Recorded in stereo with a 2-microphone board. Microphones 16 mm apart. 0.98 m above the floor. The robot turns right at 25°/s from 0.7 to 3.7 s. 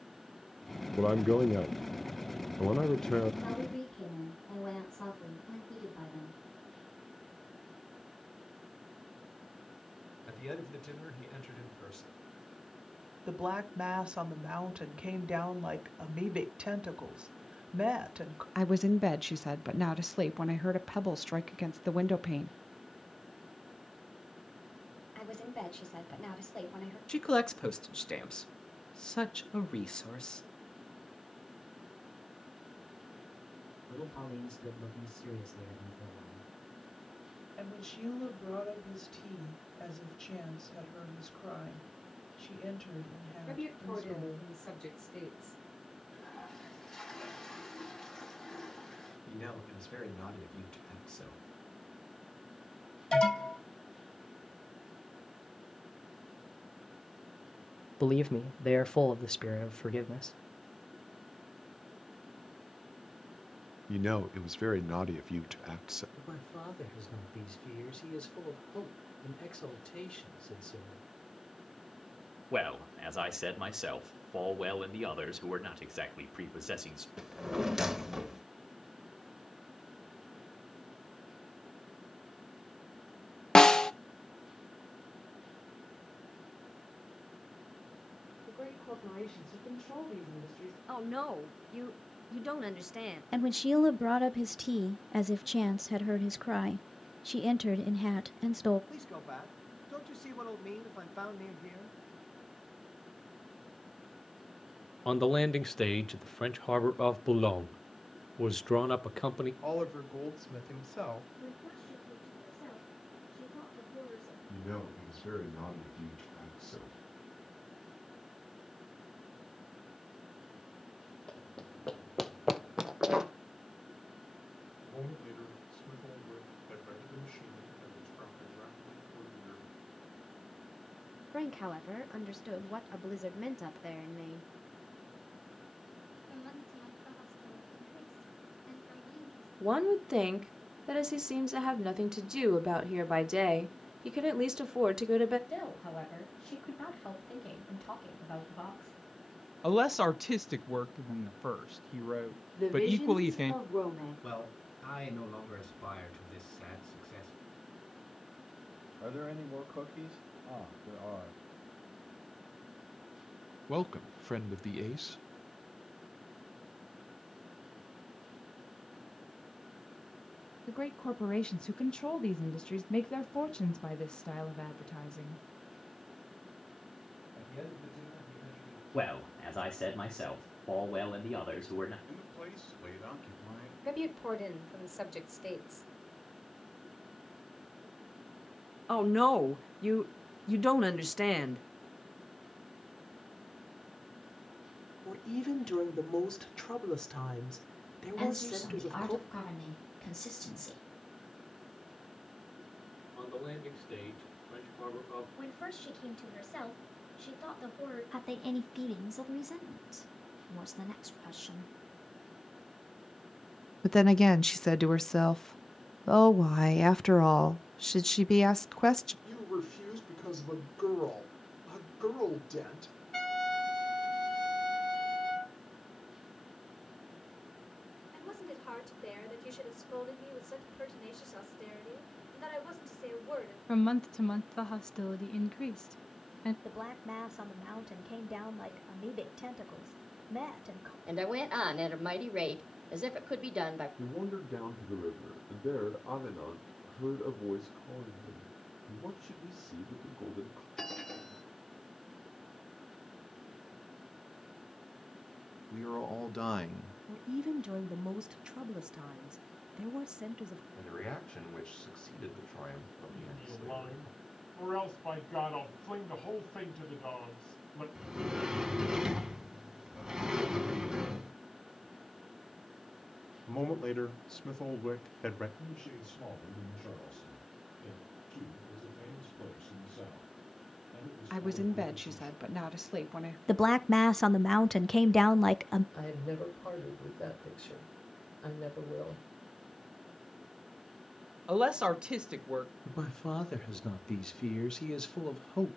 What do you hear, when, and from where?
1.0 s a man speaking: 10° right, 0.5 m; by 3.3 s 45° left, 0.5 m
3.4 s a woman speaking: 65° left (ahead or behind), 9 m; by 6.4 s 60° left (ahead or behind), 9 m
10.3 s a man speaking: 25° left (ahead or behind), 4 m
13.3 s a woman speaking: 85° right, 1.6 m
18.6 s a woman speaking: 5° right (ahead or behind), 0.6 m
25.1 s a woman speaking: 65° left (ahead or behind), 4.5 m
27.1 s a man speaking: 40° left (ahead or behind), 1.3 m
33.9 s a man speaking: 60° left (ahead or behind), 8.5 m
37.6 s a woman speaking: 45° left (ahead or behind), 4.5 m
43.5 s a woman speaking: 45° left (ahead or behind), 9 m
46.1 s a toilet flushing: 45° left (ahead or behind), 7 m
49.3 s a man speaking: 65° left (ahead or behind), 5.5 m
53.1 s an alarm: 65° left (ahead or behind), 6 m
58.0 s a man speaking: 45° left (ahead or behind), 0.6 m
63.9 s a man speaking: 35° right (ahead or behind), 0.6 m
66.2 s a man speaking: 75° left (ahead or behind), 3 m
72.5 s a man speaking: 30° right (ahead or behind), 1.5 m
77.2 s a drawer: 20° right (ahead or behind), 1.0 m
83.5 s a snare drum: 50° left (ahead or behind), 0.7 m
88.5 s a woman speaking: 45° left (ahead or behind), 3 m
90.9 s a woman speaking: 25° right (ahead or behind), 0.9 m
93.3 s a woman speaking: centre (ahead or behind), 0.6 m
98.9 s a man speaking: 35° left (ahead or behind), 1.7 m
105.0 s a man speaking: 15° left (ahead or behind), 0.7 m
109.6 s a woman speaking: 15° left (ahead or behind), 2.5 m
111.4 s a woman speaking: 50° left (ahead or behind), 7.5 m
114.5 s a man speaking: 55° left (ahead or behind), 4.5 m
121.3 s running footsteps: 55° left (ahead or behind), 1.7 m; by 123.3 s 45° right (ahead or behind), 1.8 m
124.8 s a man speaking: 70° left (ahead or behind), 5.5 m
131.3 s a woman speaking: 10° right (ahead or behind), 0.9 m
136.3 s a woman speaking: 40° left (ahead or behind), 3.5 m
139.6 s a woman speaking: 30° right (ahead or behind), 1.3 m
145.5 s a woman speaking: 70° left (ahead or behind), 5.5 m
149.6 s a woman speaking: centre (ahead or behind), 0.6 m
152.5 s a woman speaking: 35° left (ahead or behind), 3 m
154.2 s a man speaking: 65° left (ahead or behind), 9 m
159.0 s a man speaking: 65° right (ahead or behind), 1.4 m
163.7 s a woman speaking: 5° right (ahead or behind), 0.6 m
170.7 s a woman speaking: 60° left (ahead or behind), 0.9 m
177.3 s a man speaking: 60° left (ahead or behind), 5.5 m
178.9 s a man speaking: 65° left (ahead or behind), 2 m
182.1 s a man speaking: 40° left (ahead or behind), 3 m
183.8 s a woman speaking: 15° left (ahead or behind), 2.5 m
188.9 s a woman speaking: 10° left (ahead or behind), 1.1 m
195.1 s a woman speaking: 35° left (ahead or behind), 2.5 m
198.2 s a woman speaking: 55° left (ahead or behind), 5.5 m
203.2 s a man speaking: 50° left (ahead or behind), 9 m
205.4 s a woman speaking: 55° left (ahead or behind), 5 m
208.1 s a woman speaking: 15° right (ahead or behind), 1.2 m
213.8 s a woman speaking: 20° left (ahead or behind), 0.5 m
219.2 s a woman speaking: 50° left (ahead or behind), 3 m
223.1 s a trumpet: 10° left (ahead or behind), 2.5 m
228.1 s a woman speaking: 35° left (ahead or behind), 4 m
233.7 s a woman speaking: 35° left (ahead or behind), 0.8 m
236.6 s a woman speaking: 15° right (ahead or behind), 1.5 m
241.1 s a woman speaking: 70° right (ahead or behind), 1.9 m
244.0 s a man speaking: 5° right (ahead or behind), 2.0 m
250.8 s a bell: 15° left (ahead or behind), 1.1 m
255.7 s a man speaking: 35° left (ahead or behind), 0.8 m
257.1 s a woman speaking: 50° right (ahead or behind), 1.1 m
260.8 s a man speaking: 75° left (ahead or behind), 3.5 m
263.1 s a man speaking: 75° left (ahead or behind), 6.5 m
267.9 s a sliding door: 40° right (ahead or behind), 2 m
273.5 s a man speaking: 45° left (ahead or behind), 1.6 m
275.6 s a man speaking: 75° left (ahead or behind), 5.5 m
281.3 s a woman speaking: 20° right (ahead or behind), 1.1 m
283.5 s a woman speaking: 15° left (ahead or behind), 0.6 m
285.9 s a woman speaking: 75° left (ahead or behind), 4 m
291.5 s a woman speaking: 65° right (ahead or behind), 1.3 m
292.9 s a man speaking: 35° left (ahead or behind), 1.2 m